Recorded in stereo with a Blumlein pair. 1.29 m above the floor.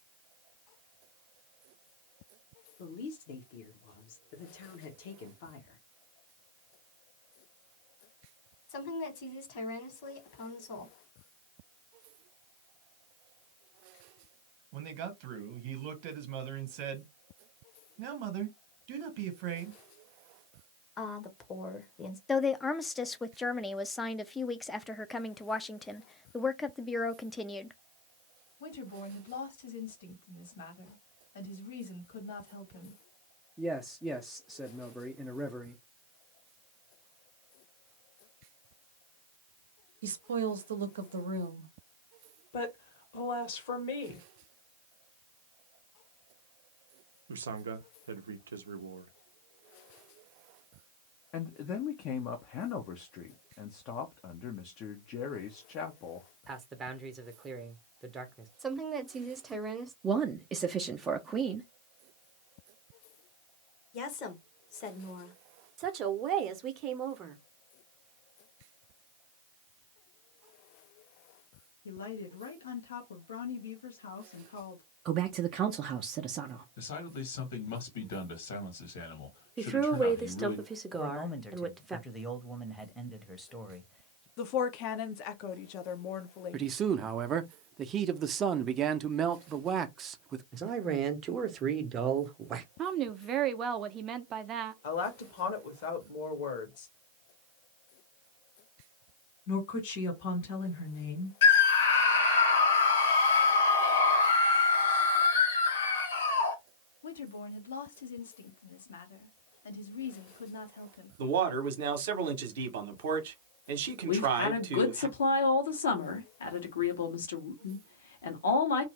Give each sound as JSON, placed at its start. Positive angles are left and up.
{"t": 2.8, "sound": "a woman speaking", "azimuth_deg": 50, "distance_m": 0.9}
{"t": 8.7, "sound": "a woman speaking", "azimuth_deg": 50, "distance_m": 1.4}
{"t": 14.7, "sound": "a man speaking", "azimuth_deg": -45, "distance_m": 1.2}
{"t": 21.0, "sound": "a woman speaking", "azimuth_deg": 30, "distance_m": 0.9}
{"t": 22.3, "sound": "a woman speaking", "azimuth_deg": 15, "distance_m": 0.5}
{"t": 28.6, "sound": "a woman speaking", "azimuth_deg": 55, "distance_m": 1.5}
{"t": 33.6, "sound": "a man speaking", "azimuth_deg": 0, "distance_m": 0.6}
{"t": 40.0, "sound": "a woman speaking", "azimuth_deg": -65, "distance_m": 0.8}
{"t": 42.5, "sound": "a woman speaking", "azimuth_deg": 55, "distance_m": 1.2}
{"t": 47.3, "sound": "a man speaking", "azimuth_deg": -70, "distance_m": 0.6}
{"t": 51.3, "sound": "a man speaking", "azimuth_deg": 40, "distance_m": 0.6}
{"t": 56.5, "sound": "a man speaking", "azimuth_deg": -20, "distance_m": 0.8}
{"t": 58.6, "sound": "a woman speaking", "azimuth_deg": -10, "distance_m": 0.9}
{"t": 60.0, "sound": "a woman speaking", "azimuth_deg": -20, "distance_m": 0.6}
{"t": 63.9, "sound": "a woman speaking", "azimuth_deg": 40, "distance_m": 1.0}
{"t": 65.8, "sound": "a woman speaking", "azimuth_deg": -35, "distance_m": 0.8}
{"t": 71.8, "sound": "a woman speaking", "azimuth_deg": 65, "distance_m": 0.7}
{"t": 75.0, "sound": "a man speaking", "azimuth_deg": -30, "distance_m": 0.6}
{"t": 76.8, "sound": "a man speaking", "azimuth_deg": 55, "distance_m": 1.5}
{"t": 79.6, "sound": "a woman speaking", "azimuth_deg": -10, "distance_m": 0.7}
{"t": 81.0, "sound": "a man speaking", "azimuth_deg": 5, "distance_m": 0.9}
{"t": 84.4, "sound": "a woman speaking", "azimuth_deg": 45, "distance_m": 0.6}
{"t": 86.5, "sound": "a man speaking", "azimuth_deg": -25, "distance_m": 0.6}
{"t": 90.5, "sound": "a man speaking", "azimuth_deg": -30, "distance_m": 0.8}
{"t": 92.8, "sound": "a woman speaking", "azimuth_deg": -30, "distance_m": 0.6}
{"t": 94.8, "sound": "a woman speaking", "azimuth_deg": 50, "distance_m": 1.2}
{"t": 99.5, "sound": "a woman speaking", "azimuth_deg": 50, "distance_m": 1.5}
{"t": 101.4, "sound": "a scream", "azimuth_deg": 60, "distance_m": 1.4}
{"t": 107.0, "sound": "a woman speaking", "azimuth_deg": 65, "distance_m": 0.9}
{"t": 111.2, "sound": "a man speaking", "azimuth_deg": -55, "distance_m": 1.0}
{"t": 114.1, "sound": "a woman speaking", "azimuth_deg": 65, "distance_m": 1.0}